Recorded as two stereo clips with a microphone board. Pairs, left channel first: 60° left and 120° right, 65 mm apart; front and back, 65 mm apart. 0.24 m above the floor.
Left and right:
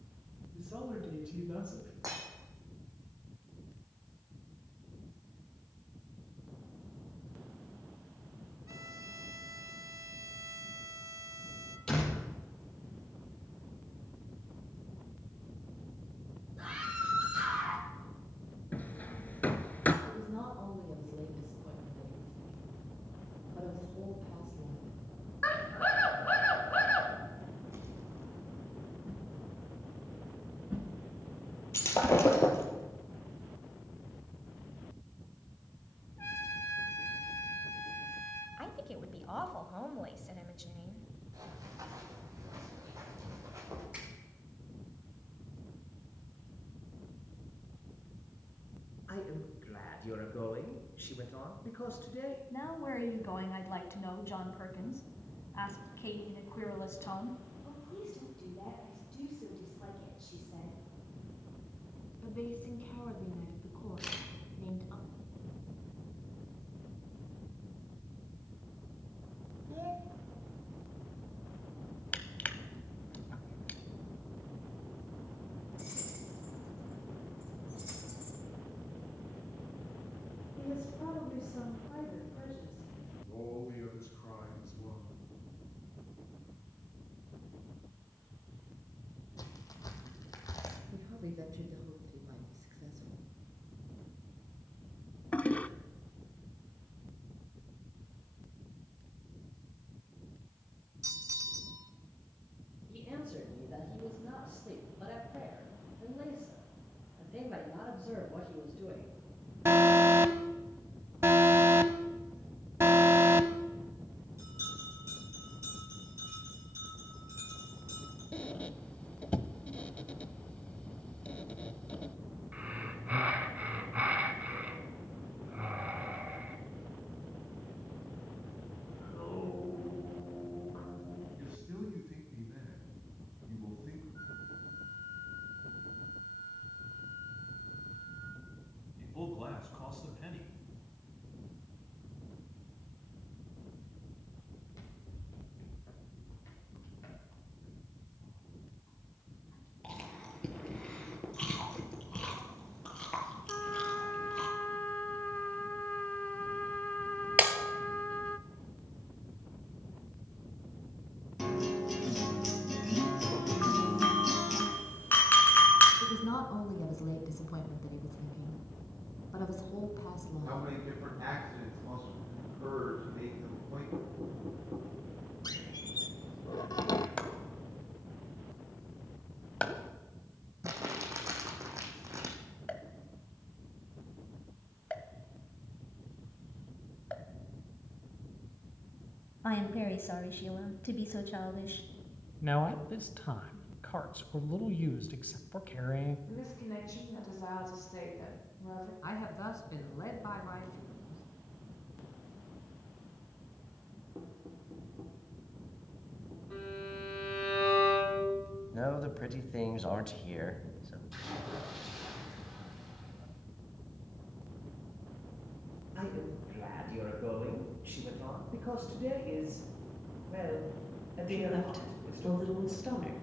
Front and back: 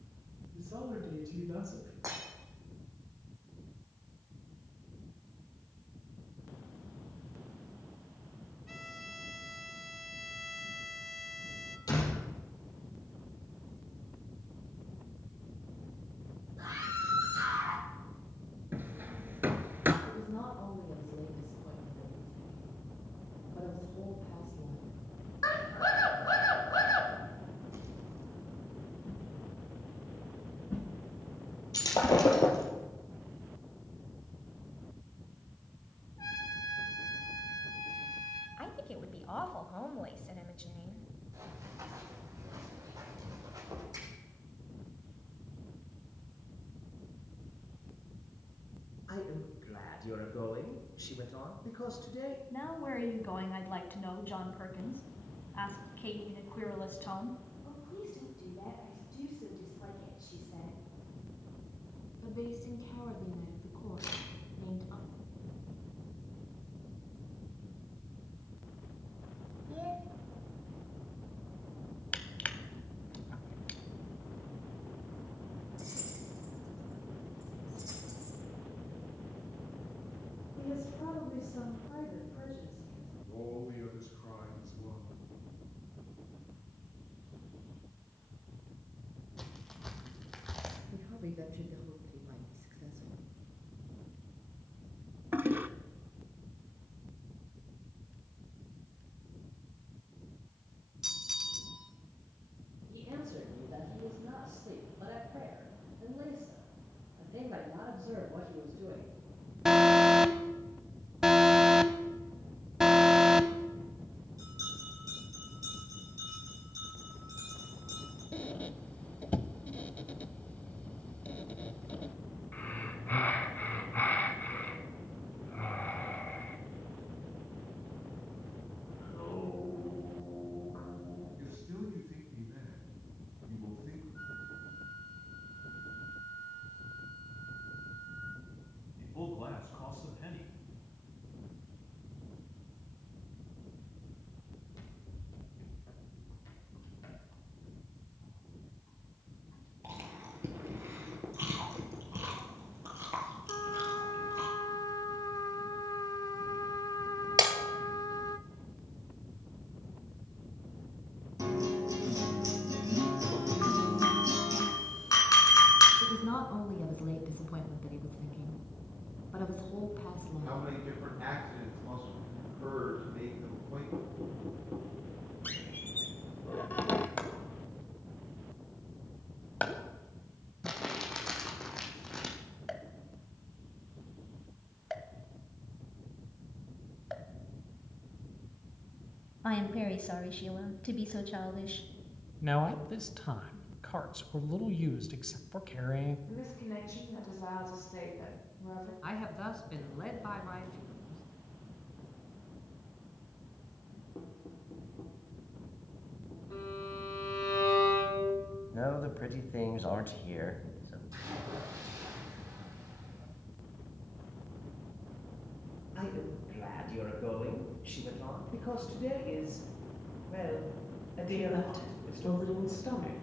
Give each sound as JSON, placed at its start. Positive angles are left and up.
{"t": 0.5, "sound": "a woman speaking", "azimuth_deg": 165, "distance_m": 7.0}
{"t": 2.0, "sound": "breaking glass", "azimuth_deg": -145, "distance_m": 7.0}
{"t": 8.7, "sound": "a violin", "azimuth_deg": -90, "distance_m": 0.8}
{"t": 11.9, "sound": "a door slam", "azimuth_deg": -20, "distance_m": 6.0}
{"t": 16.6, "sound": "a scream", "azimuth_deg": 170, "distance_m": 8.5}
{"t": 18.7, "sound": "hammering", "azimuth_deg": 125, "distance_m": 1.1}
{"t": 20.0, "sound": "a woman speaking", "azimuth_deg": -40, "distance_m": 5.0}
{"t": 25.4, "sound": "a scream", "azimuth_deg": 0, "distance_m": 3.0}
{"t": 27.7, "sound": "a pop", "azimuth_deg": -155, "distance_m": 2.0}
{"t": 29.1, "sound": "a whoosh", "azimuth_deg": -55, "distance_m": 3.5}
{"t": 31.7, "sound": "breaking glass", "azimuth_deg": 15, "distance_m": 2.5}
{"t": 36.2, "sound": "a trumpet", "azimuth_deg": 10, "distance_m": 1.7}
{"t": 38.6, "sound": "a woman speaking", "azimuth_deg": -25, "distance_m": 1.2}
{"t": 41.3, "sound": "running footsteps", "azimuth_deg": -145, "distance_m": 5.5}
{"t": 43.9, "sound": "a finger snap", "azimuth_deg": 175, "distance_m": 10.0}
{"t": 49.1, "sound": "a man speaking", "azimuth_deg": 10, "distance_m": 2.5}
{"t": 52.5, "sound": "a woman speaking", "azimuth_deg": 45, "distance_m": 2.0}
{"t": 57.6, "sound": "a woman speaking", "azimuth_deg": -15, "distance_m": 7.5}
{"t": 62.2, "sound": "a woman speaking", "azimuth_deg": 0, "distance_m": 2.5}
{"t": 64.0, "sound": "a camera shutter", "azimuth_deg": -20, "distance_m": 3.0}
{"t": 69.7, "sound": "a child speaking", "azimuth_deg": -130, "distance_m": 0.7}
{"t": 72.1, "sound": "crushing", "azimuth_deg": 35, "distance_m": 1.0}
{"t": 75.8, "sound": "keys jangling", "azimuth_deg": 180, "distance_m": 9.5}
{"t": 80.6, "sound": "a woman speaking", "azimuth_deg": -5, "distance_m": 6.0}
{"t": 83.2, "sound": "a man speaking", "azimuth_deg": 15, "distance_m": 6.0}
{"t": 89.4, "sound": "a crack", "azimuth_deg": 85, "distance_m": 1.9}
{"t": 90.9, "sound": "a woman speaking", "azimuth_deg": -135, "distance_m": 3.0}
{"t": 95.3, "sound": "a toilet flushing", "azimuth_deg": 125, "distance_m": 0.6}
{"t": 101.0, "sound": "a bell", "azimuth_deg": -100, "distance_m": 0.8}
{"t": 102.9, "sound": "a man speaking", "azimuth_deg": 170, "distance_m": 4.0}
{"t": 109.7, "sound": "an alarm", "azimuth_deg": -100, "distance_m": 0.8}
{"t": 114.4, "sound": "a bell", "azimuth_deg": -160, "distance_m": 6.5}
{"t": 118.3, "sound": "a squeak", "azimuth_deg": 25, "distance_m": 0.6}
{"t": 122.5, "sound": "breathing", "azimuth_deg": -55, "distance_m": 1.6}
{"t": 129.0, "sound": "singing", "azimuth_deg": 25, "distance_m": 9.0}
{"t": 131.4, "sound": "a man speaking", "azimuth_deg": -175, "distance_m": 2.0}
{"t": 134.2, "sound": "a flute", "azimuth_deg": 70, "distance_m": 1.5}
{"t": 139.0, "sound": "a man speaking", "azimuth_deg": -15, "distance_m": 1.8}
{"t": 144.5, "sound": "running footsteps", "azimuth_deg": 25, "distance_m": 5.5}
{"t": 149.8, "sound": "chewing", "azimuth_deg": 135, "distance_m": 3.5}
{"t": 153.5, "sound": "a trumpet", "azimuth_deg": -5, "distance_m": 0.6}
{"t": 157.4, "sound": "breaking glass", "azimuth_deg": 175, "distance_m": 1.3}
{"t": 161.4, "sound": "a guitar", "azimuth_deg": 155, "distance_m": 3.5}
{"t": 163.6, "sound": "a doorbell", "azimuth_deg": 10, "distance_m": 3.0}
{"t": 166.0, "sound": "a woman speaking", "azimuth_deg": 60, "distance_m": 2.5}
{"t": 170.4, "sound": "a man speaking", "azimuth_deg": -120, "distance_m": 6.5}
{"t": 173.9, "sound": "knocking", "azimuth_deg": -125, "distance_m": 7.0}
{"t": 175.4, "sound": "a squeak", "azimuth_deg": 60, "distance_m": 0.8}
{"t": 177.2, "sound": "chopping", "azimuth_deg": 20, "distance_m": 1.6}
{"t": 180.6, "sound": "crumpling", "azimuth_deg": -80, "distance_m": 3.0}
{"t": 182.7, "sound": "a pop", "azimuth_deg": 85, "distance_m": 1.3}
{"t": 189.4, "sound": "a woman speaking", "azimuth_deg": 55, "distance_m": 1.5}
{"t": 192.4, "sound": "a man speaking", "azimuth_deg": 65, "distance_m": 1.0}
{"t": 196.3, "sound": "a woman speaking", "azimuth_deg": 30, "distance_m": 8.0}
{"t": 199.0, "sound": "a man speaking", "azimuth_deg": 80, "distance_m": 2.0}
{"t": 204.2, "sound": "knocking", "azimuth_deg": -55, "distance_m": 4.5}
{"t": 206.5, "sound": "a violin", "azimuth_deg": -10, "distance_m": 8.5}
{"t": 208.7, "sound": "a man speaking", "azimuth_deg": -10, "distance_m": 1.0}
{"t": 211.1, "sound": "a splash", "azimuth_deg": 155, "distance_m": 5.5}
{"t": 215.9, "sound": "a man speaking", "azimuth_deg": -65, "distance_m": 5.5}
{"t": 221.3, "sound": "a woman speaking", "azimuth_deg": -35, "distance_m": 5.0}